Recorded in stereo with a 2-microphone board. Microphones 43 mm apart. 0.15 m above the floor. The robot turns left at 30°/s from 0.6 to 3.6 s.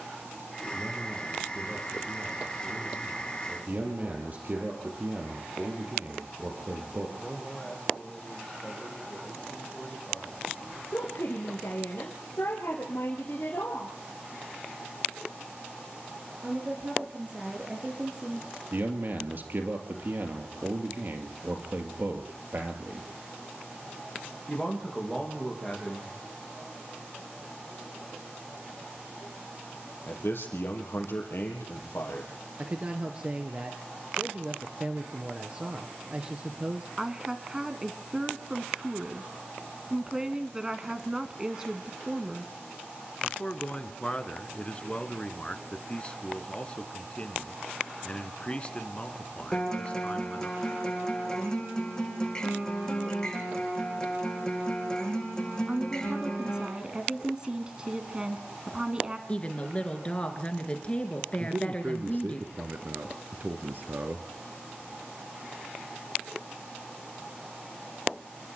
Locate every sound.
0.7 s a man speaking: 25° right, 9 m; by 4.7 s 115° right, 9 m
3.7 s a man speaking: 45° right (ahead or behind), 4.5 m
7.2 s a man speaking: 20° left (ahead or behind), 6.5 m
10.9 s a woman speaking: 60° left (ahead or behind), 3.5 m
16.4 s a woman speaking: 25° right (ahead or behind), 3.5 m
18.7 s a man speaking: 50° right (ahead or behind), 3.5 m
24.5 s a man speaking: 5° right (ahead or behind), 7.5 m
30.1 s a man speaking: 65° left (ahead or behind), 5.5 m
32.6 s a man speaking: 35° right (ahead or behind), 2 m
37.0 s a woman speaking: 15° right (ahead or behind), 1.2 m
43.2 s a man speaking: 25° left (ahead or behind), 1.5 m
49.5 s a guitar: 15° left (ahead or behind), 8 m
55.7 s a woman speaking: 20° right (ahead or behind), 1.6 m
59.3 s a woman speaking: 30° left (ahead or behind), 2.5 m
61.4 s a man speaking: 50° right (ahead or behind), 1.8 m